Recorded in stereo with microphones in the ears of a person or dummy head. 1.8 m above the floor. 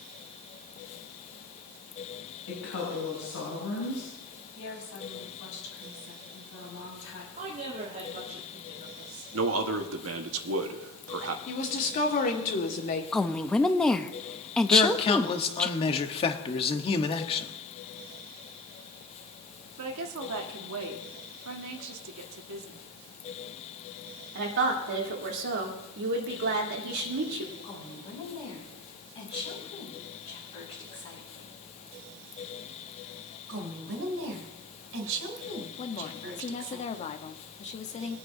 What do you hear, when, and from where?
2.5 s a woman speaking: 70° left (ahead or behind), 6.5 m
4.5 s a woman speaking: 70° left (ahead or behind), 5.5 m
7.4 s a woman speaking: 45° right (ahead or behind), 1.9 m
9.3 s a man speaking: 65° right (ahead or behind), 1.3 m
11.5 s a woman speaking: 40° left (ahead or behind), 1.7 m
13.1 s a woman speaking: 5° left (ahead or behind), 0.7 m
14.7 s a man speaking: 30° left (ahead or behind), 1.0 m
19.8 s a woman speaking: 75° right (ahead or behind), 1.6 m
24.4 s a woman speaking: 65° right (ahead or behind), 2 m
27.6 s a woman speaking: 30° left (ahead or behind), 6 m
33.5 s a woman speaking: 60° right (ahead or behind), 2.5 m
35.8 s a woman speaking: 35° left (ahead or behind), 1.0 m